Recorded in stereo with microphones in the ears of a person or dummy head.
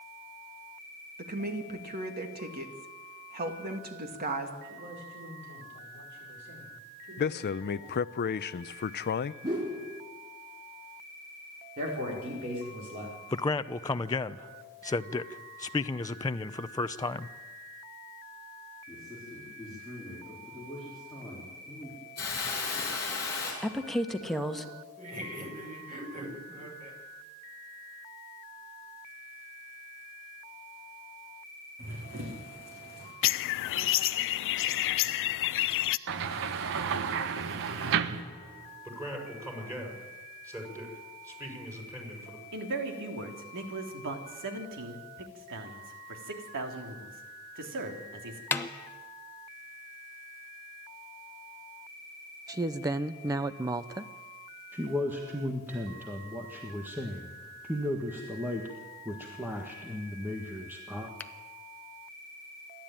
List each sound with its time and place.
1.2 s a woman speaking: 45° right (ahead or behind), 2.5 m
4.6 s a man speaking: 75° right (ahead or behind), 6 m
7.2 s a man speaking: 55° left (ahead or behind), 0.7 m
9.4 s a whoosh: 25° right (ahead or behind), 3.5 m
11.8 s a man speaking: 45° right (ahead or behind), 5 m
13.3 s a man speaking: 20° left (ahead or behind), 0.7 m
18.9 s a man speaking: 5° left (ahead or behind), 4.5 m
22.2 s a hiss: 15° left (ahead or behind), 5 m
23.6 s a woman speaking: centre (ahead or behind), 1.6 m
25.0 s laughter: 40° right (ahead or behind), 7.5 m
31.8 s running footsteps: 50° right (ahead or behind), 5.5 m; by 33.1 s 55° right (ahead or behind), 4.5 m
33.2 s a bird: 70° left (ahead or behind), 0.5 m
36.1 s a sliding door: 65° right (ahead or behind), 1.2 m
38.9 s a man speaking: 15° right (ahead or behind), 6 m
42.5 s a man speaking: 70° right (ahead or behind), 3 m
48.5 s a snare drum: 15° left (ahead or behind), 0.8 m
52.5 s a man speaking: 20° right (ahead or behind), 0.7 m
54.7 s a man speaking: 10° right (ahead or behind), 1.6 m
61.2 s a finger snap: 10° left (ahead or behind), 0.6 m